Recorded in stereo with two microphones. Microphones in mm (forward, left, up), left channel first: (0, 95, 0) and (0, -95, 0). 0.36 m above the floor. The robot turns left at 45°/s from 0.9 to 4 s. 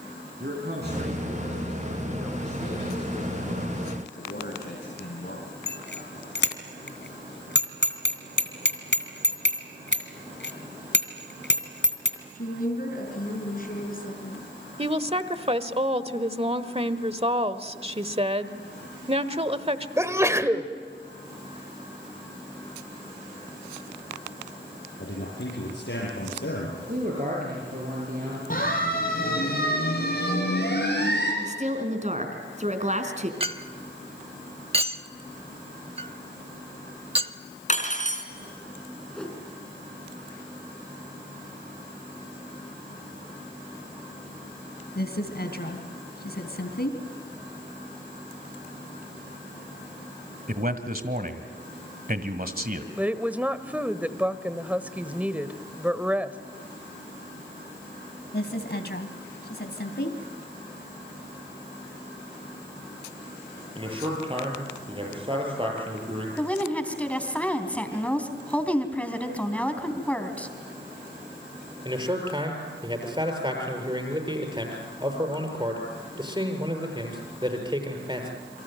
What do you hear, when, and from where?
0.4 s a man speaking: 115° right, 4.5 m; by 5.4 s 105° left, 4.5 m
5.7 s a bicycle bell: 75° left (ahead or behind), 2.5 m
12.3 s a woman speaking: 50° left (ahead or behind), 5.5 m
14.8 s a woman speaking: 30° right (ahead or behind), 1.2 m
20.0 s a sneeze: 15° right (ahead or behind), 1.3 m
25.0 s a man speaking: 80° left, 7 m
26.9 s a man speaking: 50° right (ahead or behind), 6 m
28.5 s a siren: 45° left (ahead or behind), 9.5 m; by 31.3 s 65° left (ahead or behind), 7.5 m
31.4 s a woman speaking: 40° right (ahead or behind), 3.5 m
33.4 s a clink: 30° right (ahead or behind), 0.6 m
37.7 s cutlery clinking: 40° left (ahead or behind), 2.5 m
39.1 s a whoosh: 5° left (ahead or behind), 4 m
45.0 s a woman speaking: 60° left (ahead or behind), 3 m
50.5 s a man speaking: 50° right (ahead or behind), 1.7 m
53.0 s a woman speaking: 10° right (ahead or behind), 1.1 m
58.3 s a woman speaking: 65° left (ahead or behind), 2.5 m
63.8 s a man speaking: 30° right (ahead or behind), 8.5 m
66.4 s a woman speaking: 5° left (ahead or behind), 3.5 m
71.8 s a man speaking: 25° right (ahead or behind), 6.5 m